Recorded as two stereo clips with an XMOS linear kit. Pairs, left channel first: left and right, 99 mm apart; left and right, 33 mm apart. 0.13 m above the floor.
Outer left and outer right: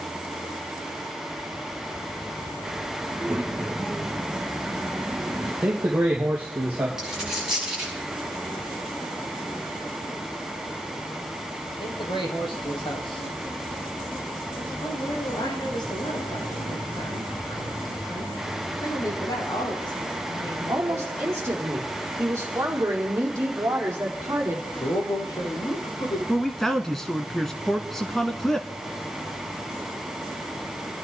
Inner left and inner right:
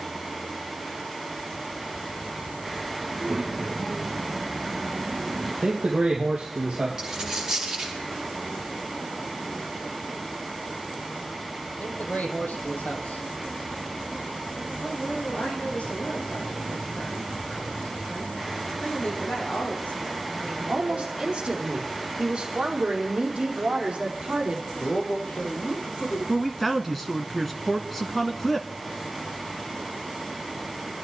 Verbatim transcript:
Take the gray horse to the south. Take the gray horse to the south. Oh, really? I noticed a little south. Almost instantly, he was floundering in knee-deep waters that parted. Where we found his sword-pierced corpse upon a cliff.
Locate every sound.
3.1 s a child speaking: 10° right (ahead or behind), 7.5 m; by 5.5 s 20° right (ahead or behind), 9 m
5.6 s a man speaking: 20° right (ahead or behind), 3.5 m
7.0 s a dropped coin: 10° right (ahead or behind), 8.5 m
11.8 s a man speaking: 60° left (ahead or behind), 4.5 m
14.8 s a woman speaking: 45° left (ahead or behind), 7.5 m
20.7 s a woman speaking: 25° right (ahead or behind), 4.5 m
24.8 s a man speaking: 45° left (ahead or behind), 4.5 m
26.3 s a man speaking: 5° left (ahead or behind), 1.1 m